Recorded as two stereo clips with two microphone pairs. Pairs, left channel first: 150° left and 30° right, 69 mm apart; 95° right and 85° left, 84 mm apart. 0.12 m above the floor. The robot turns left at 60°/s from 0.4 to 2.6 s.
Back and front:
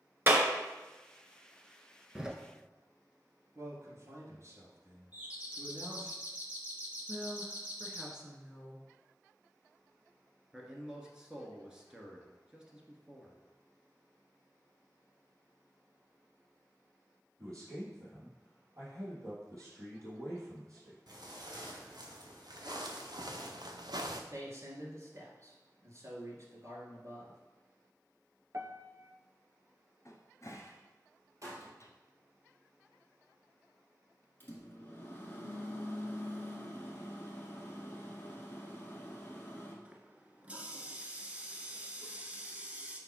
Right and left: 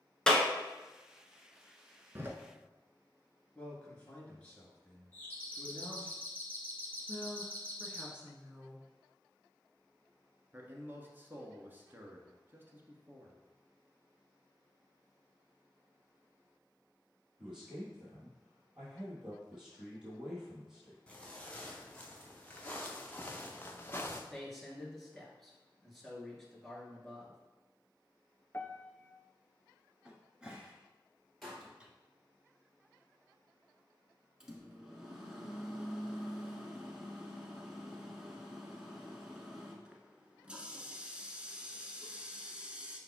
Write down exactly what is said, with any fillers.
well, confined himself then to announce. Well, perhaps I know. Her inmost soul was stirred, just as before. To escape then, I headed up the street away from the station. They ascended the steps, and so reached the garden above.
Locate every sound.
0.3 s a clap: 20° right, 1.2 m
2.1 s a door slam: 50° left, 1.1 m; by 2.3 s 40° left, 1.1 m
3.5 s a man speaking: 25° right, 1.7 m
5.1 s a doorbell: 60° right, 1.5 m
7.1 s a woman speaking: 30° left, 1.4 m
10.5 s a man speaking: 45° left, 1.4 m
17.4 s a man speaking: 5° left, 3 m
21.1 s footsteps: 15° right, 2.5 m; by 24.2 s 35° right, 0.8 m
24.3 s a man speaking: 10° right, 2.0 m
28.5 s a piano: 40° right, 0.6 m
30.1 s a cupboard door: 155° left, 1.1 m
31.4 s a pop: 5° right, 2.5 m
34.4 s a microwave: 160° left, 1.4 m
39.9 s a running tap: 25° left, 0.9 m